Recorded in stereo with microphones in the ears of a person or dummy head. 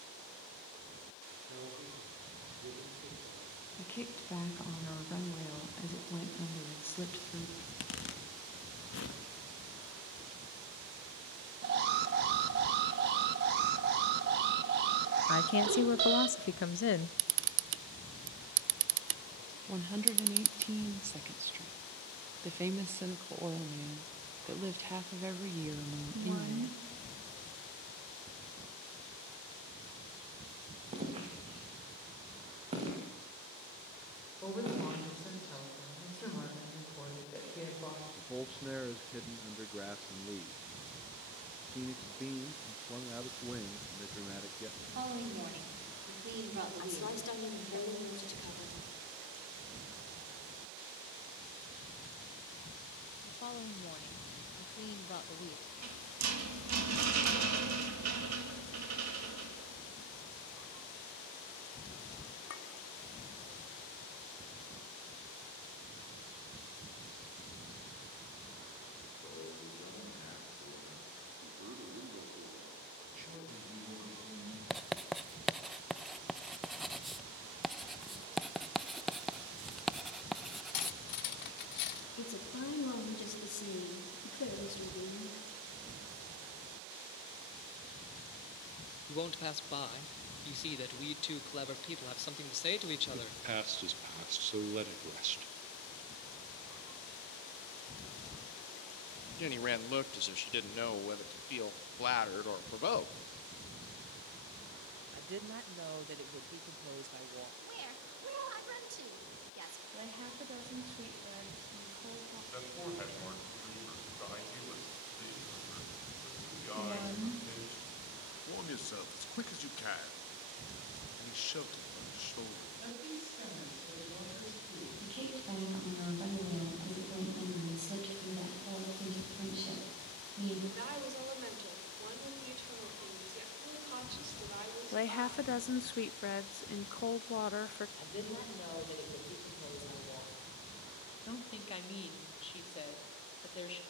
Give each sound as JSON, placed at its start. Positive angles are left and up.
{"t": 1.3, "sound": "a man speaking", "side_deg": -70, "distance_m": 4.0}
{"t": 3.8, "sound": "a woman speaking", "side_deg": 15, "distance_m": 2.0}
{"t": 7.6, "sound": "a zipper", "side_deg": 75, "distance_m": 1.9}
{"t": 11.6, "sound": "an alarm", "side_deg": -55, "distance_m": 1.6}
{"t": 15.3, "sound": "a woman speaking", "side_deg": 65, "distance_m": 0.5}
{"t": 17.2, "sound": "a camera shutter", "side_deg": -70, "distance_m": 0.7}
{"t": 19.7, "sound": "a woman speaking", "side_deg": -15, "distance_m": 0.8}
{"t": 26.1, "sound": "a woman speaking", "side_deg": -65, "distance_m": 2.5}
{"t": 30.9, "sound": "footsteps", "side_deg": -30, "distance_m": 6.0}
{"t": 34.4, "sound": "a woman speaking", "side_deg": 10, "distance_m": 6.0}
{"t": 38.1, "sound": "a man speaking", "side_deg": 0, "distance_m": 0.6}
{"t": 44.8, "sound": "a woman speaking", "side_deg": -55, "distance_m": 5.0}
{"t": 46.8, "sound": "a woman speaking", "side_deg": 90, "distance_m": 4.5}
{"t": 53.2, "sound": "a woman speaking", "side_deg": 50, "distance_m": 0.6}
{"t": 55.7, "sound": "a rattle", "side_deg": -85, "distance_m": 3.0}
{"t": 62.5, "sound": "a clink", "side_deg": 80, "distance_m": 2.5}
{"t": 69.2, "sound": "a man speaking", "side_deg": 35, "distance_m": 5.0}
{"t": 71.4, "sound": "a man speaking", "side_deg": -60, "distance_m": 3.5}
{"t": 73.1, "sound": "a man speaking", "side_deg": -45, "distance_m": 9.5}
{"t": 74.7, "sound": "writing", "side_deg": -5, "distance_m": 0.7}
{"t": 80.7, "sound": "cutlery clinking", "side_deg": 55, "distance_m": 1.9}
{"t": 82.2, "sound": "a woman speaking", "side_deg": 85, "distance_m": 3.5}
{"t": 89.1, "sound": "a man speaking", "side_deg": 35, "distance_m": 1.0}
{"t": 93.1, "sound": "a man speaking", "side_deg": -35, "distance_m": 0.7}
{"t": 99.4, "sound": "a man speaking", "side_deg": 60, "distance_m": 0.7}
{"t": 105.1, "sound": "a woman speaking", "side_deg": -50, "distance_m": 0.6}
{"t": 107.6, "sound": "a woman speaking", "side_deg": -80, "distance_m": 2.5}
{"t": 109.9, "sound": "a woman speaking", "side_deg": -30, "distance_m": 3.0}
{"t": 112.5, "sound": "a man speaking", "side_deg": 15, "distance_m": 7.5}
{"t": 116.8, "sound": "a woman speaking", "side_deg": -15, "distance_m": 3.5}
{"t": 118.5, "sound": "a man speaking", "side_deg": 75, "distance_m": 1.7}
{"t": 122.8, "sound": "a woman speaking", "side_deg": -40, "distance_m": 8.0}
{"t": 125.0, "sound": "a woman speaking", "side_deg": -30, "distance_m": 8.5}
{"t": 130.7, "sound": "a woman speaking", "side_deg": -55, "distance_m": 5.0}
{"t": 134.9, "sound": "a woman speaking", "side_deg": 55, "distance_m": 0.5}
{"t": 138.0, "sound": "a woman speaking", "side_deg": 35, "distance_m": 6.0}
{"t": 141.2, "sound": "a woman speaking", "side_deg": 35, "distance_m": 2.5}